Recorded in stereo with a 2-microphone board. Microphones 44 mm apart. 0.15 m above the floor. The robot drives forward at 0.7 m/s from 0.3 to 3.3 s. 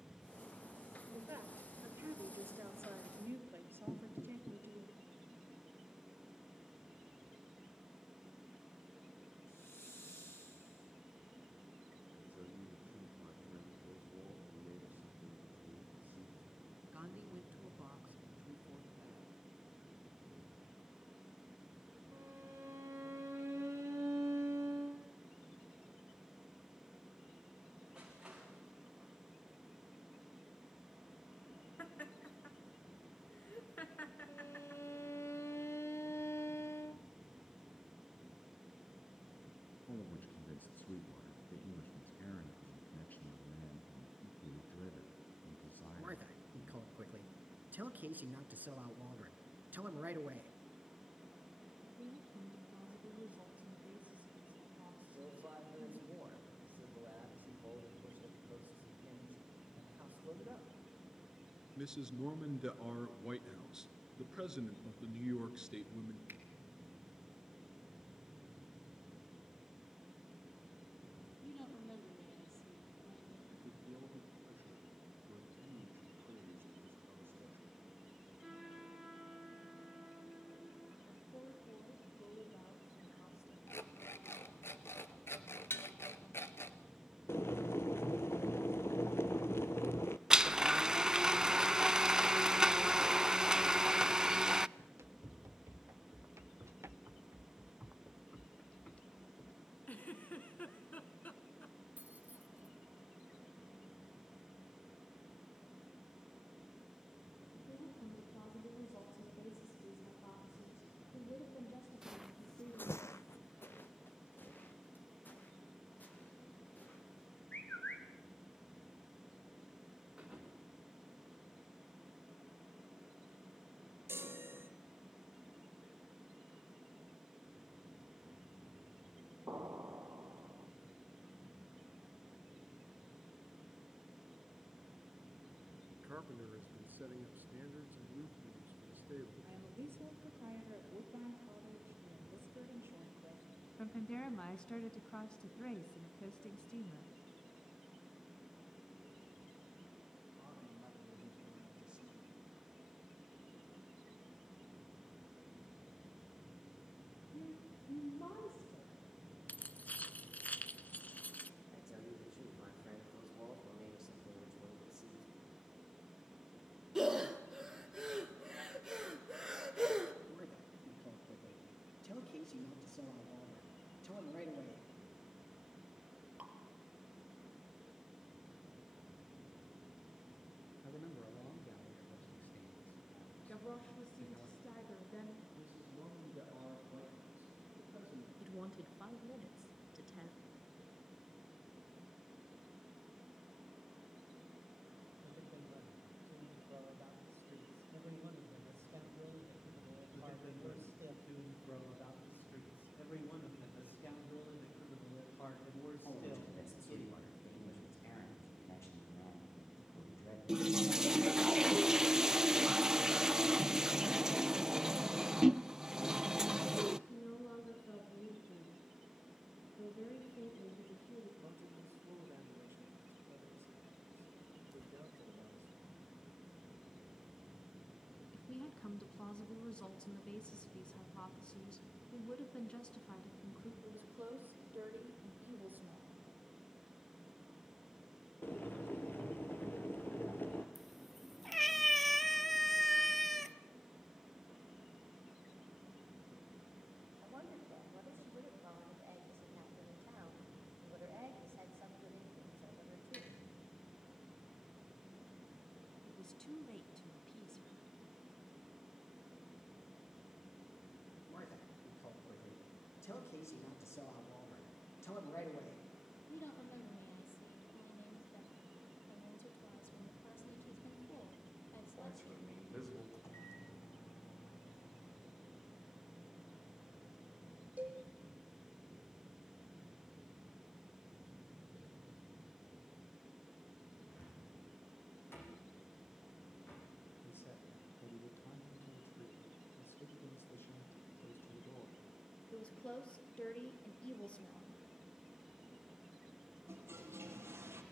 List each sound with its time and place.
1.1 s a woman speaking: 60° right (ahead or behind), 3 m; by 4.9 s 55° right (ahead or behind), 3 m
3.9 s knocking: 20° left (ahead or behind), 0.9 m
9.5 s a hiss: 75° left (ahead or behind), 9.5 m
12.1 s a man speaking: 40° right (ahead or behind), 2.5 m
16.9 s a woman speaking: 35° right (ahead or behind), 1.7 m
22.1 s a violin: 80° right, 6.5 m
27.9 s crushing: 20° right (ahead or behind), 7.5 m
31.8 s laughter: 40° left (ahead or behind), 2 m
34.3 s a violin: 75° left (ahead or behind), 0.8 m
39.9 s a man speaking: 40° left (ahead or behind), 1.6 m
46.0 s a man speaking: 40° right (ahead or behind), 1.6 m
51.8 s a woman speaking: 35° right (ahead or behind), 2.5 m
55.0 s a man speaking: 40° right (ahead or behind), 7.5 m
61.8 s a man speaking: 10° right (ahead or behind), 1.6 m
66.3 s a finger snap: 50° right (ahead or behind), 2.5 m
71.4 s a woman speaking: 20° left (ahead or behind), 3 m
73.5 s a man speaking: 55° right (ahead or behind), 6 m
78.4 s a trumpet: 5° right (ahead or behind), 5.5 m
81.0 s a woman speaking: 75° left (ahead or behind), 6 m
83.7 s an alarm clock: 60° left (ahead or behind), 1.7 m
85.7 s dishes clattering: 60° left (ahead or behind), 1.5 m
87.3 s boiling: 65° left (ahead or behind), 0.8 m
90.3 s a blender: 15° right (ahead or behind), 0.5 m
94.8 s running footsteps: 75° right (ahead or behind), 2.5 m; by 99.6 s 35° left (ahead or behind), 1.5 m
99.9 s a giggle: 35° left (ahead or behind), 1.4 m
102.0 s keys jangling: 40° right (ahead or behind), 3.5 m
107.5 s a woman speaking: 65° left (ahead or behind), 4.5 m
112.0 s footsteps: 10° right (ahead or behind), 1.3 m; by 117.3 s 35° left (ahead or behind), 6.5 m
117.5 s a bird: 35° left (ahead or behind), 1.9 m
120.2 s a thud: 15° right (ahead or behind), 9 m
124.1 s a chime: 60° right (ahead or behind), 2.5 m
129.5 s an explosion: 75° right (ahead or behind), 1.1 m
136.0 s a man speaking: 45° right (ahead or behind), 1.4 m
139.4 s a woman speaking: 60° right (ahead or behind), 4 m
143.8 s a woman speaking: 20° left (ahead or behind), 1.1 m
150.4 s a man speaking: 20° right (ahead or behind), 7 m
157.3 s a woman speaking: 60° left (ahead or behind), 4 m
159.5 s keys jangling: 35° left (ahead or behind), 1.0 m
161.7 s a man speaking: 10° right (ahead or behind), 8.5 m
166.9 s breathing: 10° right (ahead or behind), 2 m
170.3 s a man speaking: 20° left (ahead or behind), 3 m
176.4 s dripping: 35° right (ahead or behind), 3 m
180.8 s a man speaking: 35° left (ahead or behind), 1.9 m
183.5 s a woman speaking: 20° left (ahead or behind), 2 m
185.6 s a man speaking: 35° right (ahead or behind), 6.5 m
188.4 s a woman speaking: 10° right (ahead or behind), 2 m
195.2 s a man speaking: 70° right (ahead or behind), 4 m
200.1 s a man speaking: 45° left (ahead or behind), 6.5 m
206.1 s a man speaking: 75° left (ahead or behind), 9 m
210.5 s a toilet flushing: 15° right (ahead or behind), 0.7 m
217.1 s a woman speaking: 35° left (ahead or behind), 5 m
221.4 s a man speaking: 65° right (ahead or behind), 3 m
224.7 s tearing paper: centre (ahead or behind), 7 m
228.3 s a woman speaking: 20° left (ahead or behind), 1.8 m
233.8 s a woman speaking: 40° right (ahead or behind), 5 m
238.4 s boiling: 45° left (ahead or behind), 2.5 m
240.8 s a cat meowing: 5° left (ahead or behind), 1.4 m
247.2 s a woman speaking: 55° right (ahead or behind), 6.5 m
253.1 s tapping: 30° left (ahead or behind), 3.5 m
256.0 s a woman speaking: 10° left (ahead or behind), 1.5 m
261.3 s a man speaking: 80° left, 7.5 m
266.3 s a woman speaking: 55° left (ahead or behind), 4.5 m
271.8 s a man speaking: 5° left (ahead or behind), 7.5 m
273.1 s a microwave: 75° left (ahead or behind), 4.5 m
277.8 s a cowbell: 35° right (ahead or behind), 5 m
284.1 s a cupboard door: 55° left (ahead or behind), 7.5 m
287.2 s a man speaking: 55° left (ahead or behind), 5 m
292.5 s a woman speaking: 25° left (ahead or behind), 3 m
296.7 s a toilet flushing: 65° right (ahead or behind), 5 m